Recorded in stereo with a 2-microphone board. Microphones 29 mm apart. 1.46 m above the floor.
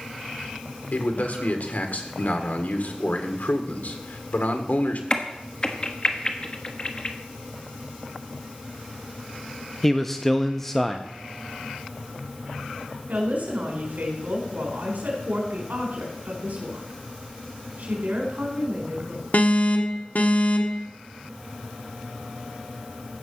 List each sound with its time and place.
0.9 s a man speaking: 70° left (ahead or behind), 1.8 m
5.1 s a crack: 35° left (ahead or behind), 1.1 m
9.8 s a man speaking: 10° left (ahead or behind), 0.5 m
13.1 s a woman speaking: 80° right, 4.5 m
19.3 s an alarm: 65° left (ahead or behind), 1.4 m